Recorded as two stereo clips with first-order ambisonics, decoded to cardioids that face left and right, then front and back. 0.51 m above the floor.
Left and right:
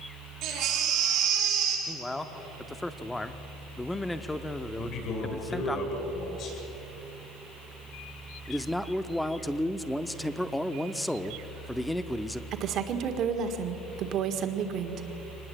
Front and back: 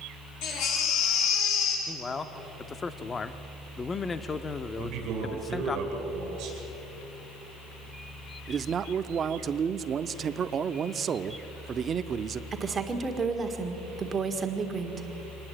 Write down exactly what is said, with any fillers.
Meanwhile, at the first alarm, the women and children of the village have been sent out. It is not worthwhile to lose one's temper or one's soul for the iniquities of... At the second or third lesson, the boys suddenly grinned.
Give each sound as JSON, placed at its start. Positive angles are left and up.
{"t": 0.4, "sound": "a baby crying", "azimuth_deg": -35, "distance_m": 6.0}
{"t": 1.9, "sound": "a man speaking", "azimuth_deg": 20, "distance_m": 0.7}
{"t": 4.8, "sound": "a man speaking", "azimuth_deg": 135, "distance_m": 9.5}
{"t": 8.5, "sound": "a man speaking", "azimuth_deg": 175, "distance_m": 0.7}
{"t": 12.5, "sound": "a woman speaking", "azimuth_deg": -115, "distance_m": 1.7}